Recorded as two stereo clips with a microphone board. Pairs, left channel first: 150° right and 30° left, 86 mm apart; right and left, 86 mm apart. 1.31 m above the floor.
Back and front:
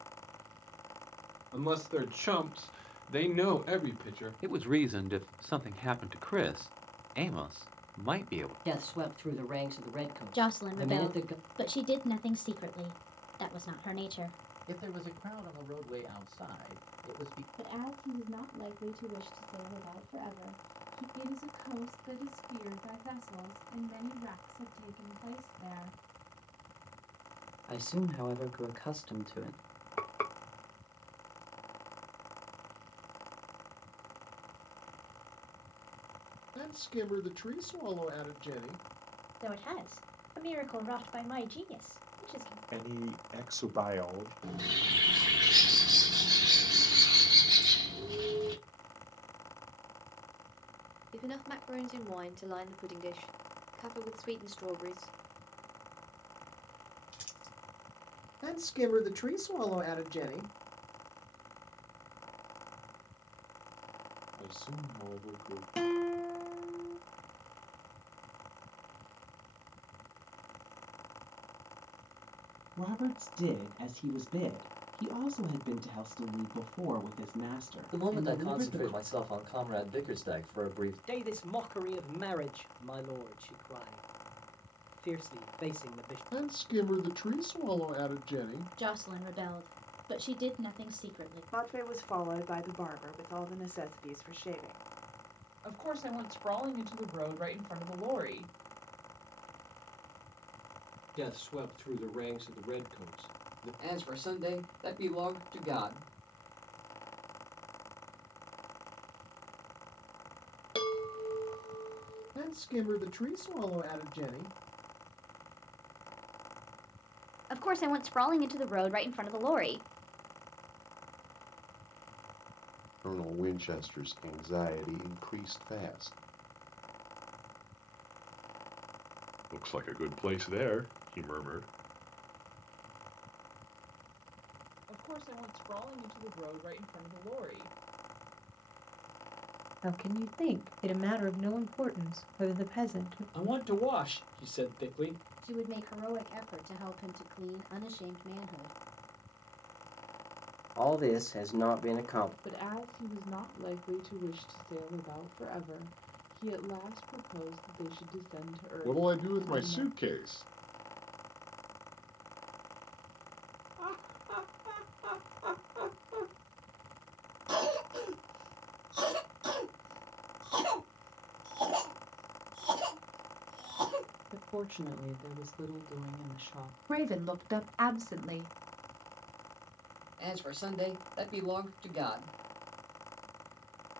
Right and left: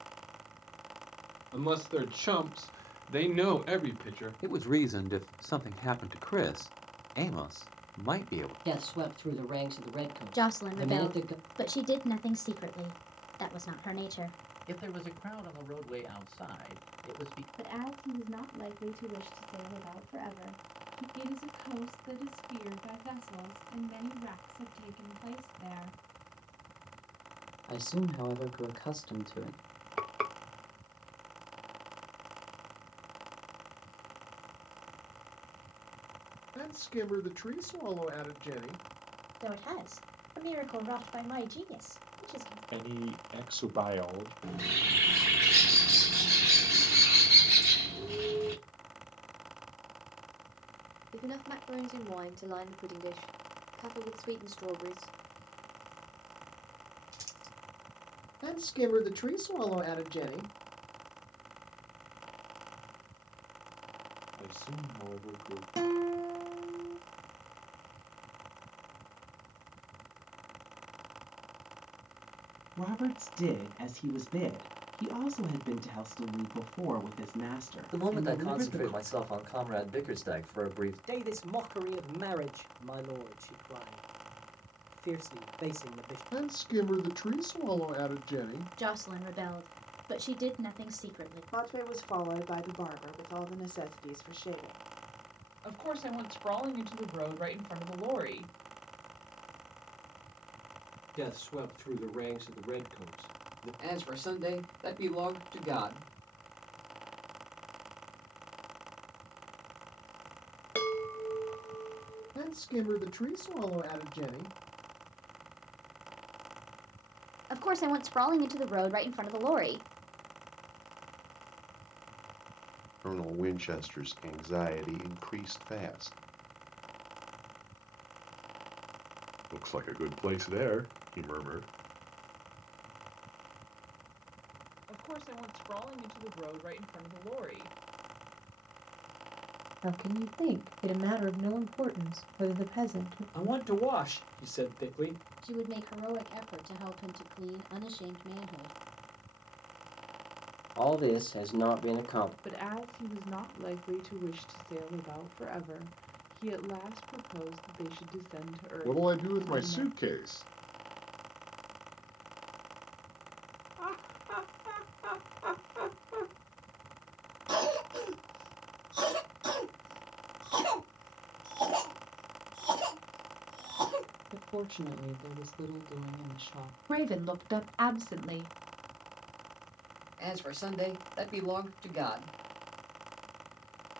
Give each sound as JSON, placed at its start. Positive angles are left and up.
{"t": 1.5, "sound": "a man speaking", "azimuth_deg": 70, "distance_m": 1.2}
{"t": 4.4, "sound": "a man speaking", "azimuth_deg": -45, "distance_m": 0.5}
{"t": 8.7, "sound": "a man speaking", "azimuth_deg": 100, "distance_m": 1.2}
{"t": 10.3, "sound": "a woman speaking", "azimuth_deg": -130, "distance_m": 0.7}
{"t": 14.7, "sound": "a man speaking", "azimuth_deg": 0, "distance_m": 0.9}
{"t": 17.6, "sound": "a woman speaking", "azimuth_deg": 25, "distance_m": 1.4}
{"t": 21.1, "sound": "a woman speaking", "azimuth_deg": 80, "distance_m": 1.9}
{"t": 27.7, "sound": "a man speaking", "azimuth_deg": -75, "distance_m": 1.0}
{"t": 30.0, "sound": "frying", "azimuth_deg": -170, "distance_m": 0.6}
{"t": 36.5, "sound": "a man speaking", "azimuth_deg": -155, "distance_m": 1.0}
{"t": 39.4, "sound": "a woman speaking", "azimuth_deg": 140, "distance_m": 0.8}
{"t": 42.7, "sound": "a man speaking", "azimuth_deg": 80, "distance_m": 0.6}
{"t": 44.4, "sound": "a bird", "azimuth_deg": 40, "distance_m": 1.2}
{"t": 51.1, "sound": "a woman speaking", "azimuth_deg": 120, "distance_m": 0.8}
{"t": 57.1, "sound": "crumpling", "azimuth_deg": 95, "distance_m": 1.3}
{"t": 58.4, "sound": "a man speaking", "azimuth_deg": -105, "distance_m": 1.1}
{"t": 64.4, "sound": "a man speaking", "azimuth_deg": -155, "distance_m": 0.9}
{"t": 65.8, "sound": "a guitar", "azimuth_deg": 130, "distance_m": 0.7}
{"t": 72.8, "sound": "a woman speaking", "azimuth_deg": 30, "distance_m": 1.5}
{"t": 77.9, "sound": "a man speaking", "azimuth_deg": 35, "distance_m": 1.6}
{"t": 81.1, "sound": "a man speaking", "azimuth_deg": 140, "distance_m": 0.6}
{"t": 86.3, "sound": "a man speaking", "azimuth_deg": -125, "distance_m": 0.8}
{"t": 88.8, "sound": "a woman speaking", "azimuth_deg": 50, "distance_m": 0.9}
{"t": 91.5, "sound": "a woman speaking", "azimuth_deg": -85, "distance_m": 0.8}
{"t": 95.6, "sound": "a woman speaking", "azimuth_deg": 75, "distance_m": 1.8}
{"t": 101.2, "sound": "a man speaking", "azimuth_deg": -155, "distance_m": 1.5}
{"t": 103.8, "sound": "a man speaking", "azimuth_deg": 55, "distance_m": 1.6}
{"t": 110.8, "sound": "a chime", "azimuth_deg": -155, "distance_m": 0.7}
{"t": 112.3, "sound": "a man speaking", "azimuth_deg": -125, "distance_m": 0.8}
{"t": 117.5, "sound": "a woman speaking", "azimuth_deg": 135, "distance_m": 0.6}
{"t": 123.0, "sound": "a man speaking", "azimuth_deg": -170, "distance_m": 0.8}
{"t": 129.5, "sound": "a man speaking", "azimuth_deg": 135, "distance_m": 0.6}
{"t": 134.9, "sound": "a woman speaking", "azimuth_deg": 25, "distance_m": 1.0}
{"t": 139.8, "sound": "a woman speaking", "azimuth_deg": 130, "distance_m": 0.8}
{"t": 143.3, "sound": "a man speaking", "azimuth_deg": -140, "distance_m": 1.3}
{"t": 145.4, "sound": "a woman speaking", "azimuth_deg": 95, "distance_m": 1.3}
{"t": 150.8, "sound": "a man speaking", "azimuth_deg": -95, "distance_m": 0.7}
{"t": 152.4, "sound": "a woman speaking", "azimuth_deg": -170, "distance_m": 0.8}
{"t": 158.8, "sound": "a man speaking", "azimuth_deg": -125, "distance_m": 0.7}
{"t": 163.8, "sound": "laughter", "azimuth_deg": 20, "distance_m": 0.7}
{"t": 167.5, "sound": "a cough", "azimuth_deg": 65, "distance_m": 1.3}
{"t": 174.3, "sound": "a woman speaking", "azimuth_deg": 100, "distance_m": 0.9}
{"t": 176.9, "sound": "a woman speaking", "azimuth_deg": 70, "distance_m": 0.8}
{"t": 180.2, "sound": "a man speaking", "azimuth_deg": 45, "distance_m": 1.7}